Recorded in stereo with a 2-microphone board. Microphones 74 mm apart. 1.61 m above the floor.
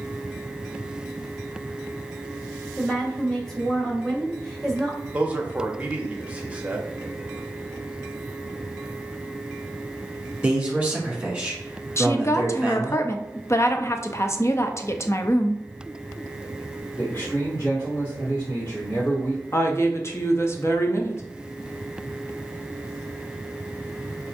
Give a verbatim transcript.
The man who makes war on women is not... Those are for immediate use, he said. These were sucker fish. She had got to her apartment, but I don't have to pass near that to get to my room. The extreme gentleness of his nature never weak. I gave it to you this very minute.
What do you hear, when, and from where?
2.8 s a woman speaking: 10° left (ahead or behind), 1.9 m
5.1 s a man speaking: 20° right (ahead or behind), 0.8 m
10.4 s a man speaking: 10° right (ahead or behind), 1.9 m
12.0 s a woman speaking: 40° left (ahead or behind), 0.5 m
17.0 s a man speaking: 35° left (ahead or behind), 1.9 m
19.5 s a woman speaking: 40° left (ahead or behind), 0.6 m